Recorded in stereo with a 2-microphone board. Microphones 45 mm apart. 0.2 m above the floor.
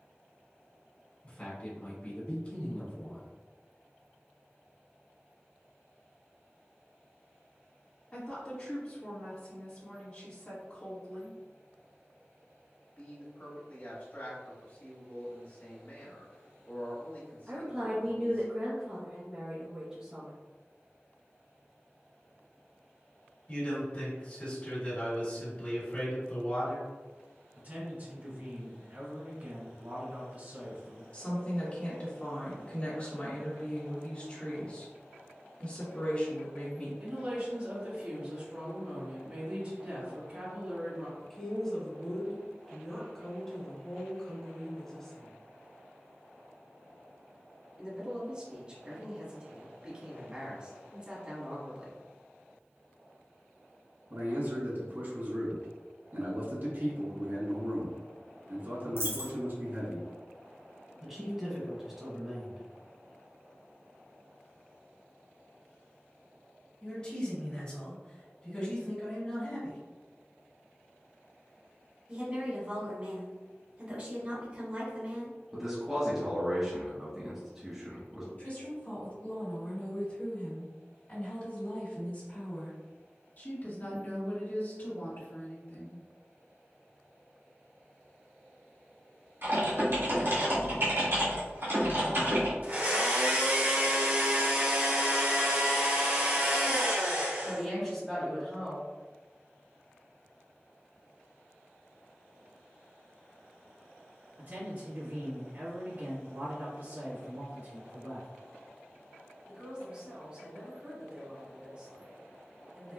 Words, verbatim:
In fact, it might be the beginning of one. I thought the troops were massing this morning, she said coldly. Being perfectly abstract or perceivable in the same manner, or are only conceivable. I replied, we knew that grandfather had married a Rachel Summer. You don't think, sister, that I was simply afraid of the water? Attendants intervened, and ever and again blotted out the sight of them. Something I can't define connects my inner being with these trees. The separation would make me. Inhalations of the fumes of strong ammonia may lead to death or capillary rupture. Kings of wood do not come to the whole company with the same. In the middle of his speech, Ernie hesitated, became embarrassed, and sat down awkwardly. But I answered that the push was rude, and I left it to people who had no room, and thought that my fortune must be heavy. The chief difficulty still remained. You're teasing me, that's all, because you think I am not happy. He had married a vulgar man, and though she had not become like the man... But this quasi-toleration of the institution was... Tristram fought with Blaanor and overthrew him, and held his life in his power. She does not know what it is to want for anything. I'll be anxious about you at home. Attendants intervened, and ever and again blotted out the sight of the multitude to the left. The girls themselves had never heard that they were on the other side, and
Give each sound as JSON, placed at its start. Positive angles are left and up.
{"t": 1.2, "sound": "a man speaking", "side_deg": 30, "distance_m": 1.5}
{"t": 8.1, "sound": "a woman speaking", "side_deg": 30, "distance_m": 1.6}
{"t": 13.0, "sound": "a man speaking", "side_deg": 45, "distance_m": 1.9}
{"t": 17.5, "sound": "a woman speaking", "side_deg": -20, "distance_m": 1.3}
{"t": 23.5, "sound": "a man speaking", "side_deg": 35, "distance_m": 2.0}
{"t": 27.6, "sound": "a man speaking", "side_deg": -40, "distance_m": 1.3}
{"t": 31.1, "sound": "a woman speaking", "side_deg": 30, "distance_m": 1.5}
{"t": 37.0, "sound": "a woman speaking", "side_deg": -25, "distance_m": 1.6}
{"t": 41.2, "sound": "a woman speaking", "side_deg": 10, "distance_m": 1.1}
{"t": 47.8, "sound": "a man speaking", "side_deg": -20, "distance_m": 1.2}
{"t": 54.1, "sound": "a man speaking", "side_deg": -55, "distance_m": 1.9}
{"t": 59.0, "sound": "a dropped coin", "side_deg": -60, "distance_m": 1.1}
{"t": 61.0, "sound": "a man speaking", "side_deg": -10, "distance_m": 1.3}
{"t": 66.8, "sound": "a man speaking", "side_deg": 20, "distance_m": 1.5}
{"t": 72.1, "sound": "a woman speaking", "side_deg": -25, "distance_m": 1.6}
{"t": 75.5, "sound": "a man speaking", "side_deg": -10, "distance_m": 1.0}
{"t": 78.4, "sound": "a woman speaking", "side_deg": 40, "distance_m": 1.8}
{"t": 83.4, "sound": "a woman speaking", "side_deg": 50, "distance_m": 1.8}
{"t": 89.4, "sound": "typing on a keyboard", "side_deg": -60, "distance_m": 1.5}
{"t": 92.6, "sound": "a blender", "side_deg": -45, "distance_m": 1.5}
{"t": 97.4, "sound": "a woman speaking", "side_deg": 10, "distance_m": 1.6}
{"t": 104.4, "sound": "a man speaking", "side_deg": -45, "distance_m": 1.9}
{"t": 109.5, "sound": "a woman speaking", "side_deg": -25, "distance_m": 1.7}